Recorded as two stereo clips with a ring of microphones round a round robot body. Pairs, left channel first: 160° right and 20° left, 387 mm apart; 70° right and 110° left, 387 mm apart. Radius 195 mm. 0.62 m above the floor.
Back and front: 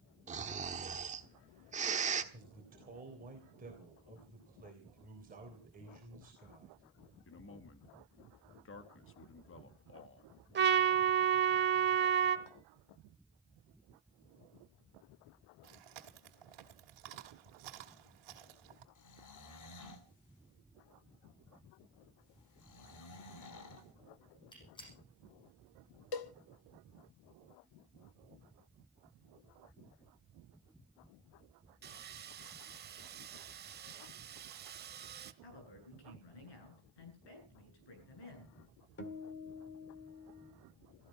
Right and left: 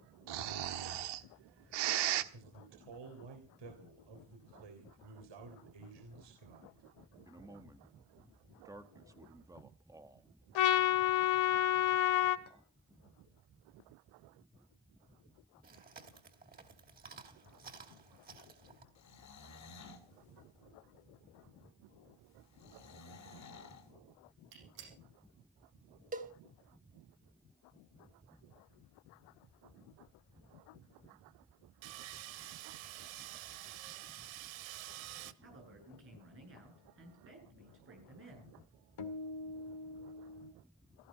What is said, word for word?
The tall white devil of the plague moves out of Asian sky. In a moment, darkness would envelop all.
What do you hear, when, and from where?
0.3 s snoring: 95° left, 1.3 m
2.3 s a man speaking: 90° left, 3.5 m
7.2 s a man speaking: 175° right, 1.2 m
10.6 s a trumpet: 45° right, 1.2 m
12.5 s a clink: 135° right, 4.5 m
15.6 s chewing: 45° left, 2.5 m
18.9 s snoring: 115° right, 2 m
24.5 s a gunshot: 125° left, 7 m
26.1 s a cowbell: straight behind, 1.1 m
31.8 s sawing: 90° left, 1.1 m
35.4 s a man speaking: 175° left, 9.5 m
39.0 s a guitar: 95° right, 2 m